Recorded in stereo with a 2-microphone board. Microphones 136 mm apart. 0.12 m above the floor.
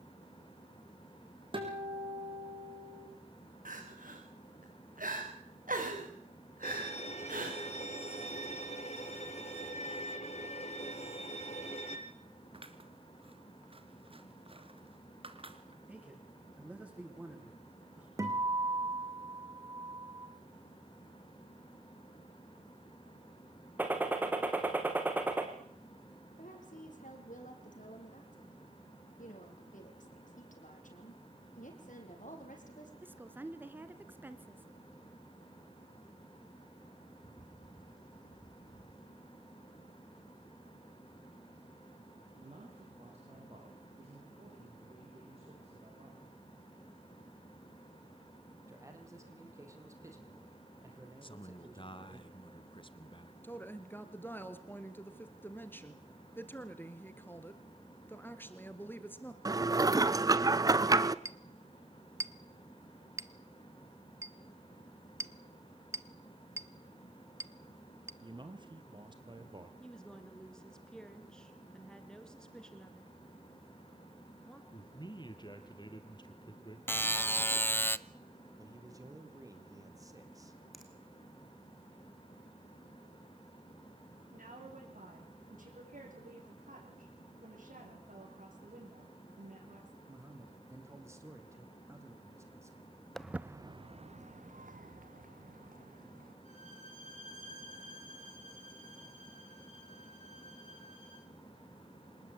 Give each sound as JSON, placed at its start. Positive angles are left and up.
{"t": 1.5, "sound": "a guitar", "side_deg": -35, "distance_m": 6.0}
{"t": 3.6, "sound": "crying", "side_deg": -75, "distance_m": 6.0}
{"t": 6.6, "sound": "a violin", "side_deg": 50, "distance_m": 3.5}
{"t": 12.5, "sound": "scissors", "side_deg": -40, "distance_m": 2.0}
{"t": 15.9, "sound": "a man speaking", "side_deg": -10, "distance_m": 8.5}
{"t": 18.2, "sound": "a guitar", "side_deg": -20, "distance_m": 3.5}
{"t": 23.8, "sound": "a gunshot", "side_deg": -15, "distance_m": 3.5}
{"t": 26.4, "sound": "a woman speaking", "side_deg": 70, "distance_m": 5.0}
{"t": 33.0, "sound": "a woman speaking", "side_deg": -15, "distance_m": 1.7}
{"t": 37.2, "sound": "a bird", "side_deg": 30, "distance_m": 4.0}
{"t": 42.4, "sound": "a man speaking", "side_deg": -45, "distance_m": 7.0}
{"t": 48.7, "sound": "a man speaking", "side_deg": -20, "distance_m": 5.0}
{"t": 51.2, "sound": "a man speaking", "side_deg": 40, "distance_m": 1.6}
{"t": 53.4, "sound": "a woman speaking", "side_deg": 15, "distance_m": 2.5}
{"t": 59.5, "sound": "dishes clattering", "side_deg": -25, "distance_m": 0.9}
{"t": 61.2, "sound": "a clink", "side_deg": -20, "distance_m": 0.9}
{"t": 68.2, "sound": "a man speaking", "side_deg": -35, "distance_m": 3.0}
{"t": 69.8, "sound": "a woman speaking", "side_deg": 5, "distance_m": 1.6}
{"t": 74.7, "sound": "a man speaking", "side_deg": 30, "distance_m": 3.0}
{"t": 76.9, "sound": "a buzzer", "side_deg": 15, "distance_m": 0.6}
{"t": 78.6, "sound": "a man speaking", "side_deg": -25, "distance_m": 3.5}
{"t": 80.7, "sound": "a finger snap", "side_deg": 0, "distance_m": 4.0}
{"t": 84.3, "sound": "a woman speaking", "side_deg": -70, "distance_m": 7.0}
{"t": 90.1, "sound": "a man speaking", "side_deg": -20, "distance_m": 4.0}
{"t": 93.2, "sound": "footsteps", "side_deg": 5, "distance_m": 0.9}
{"t": 96.5, "sound": "a violin", "side_deg": -60, "distance_m": 9.0}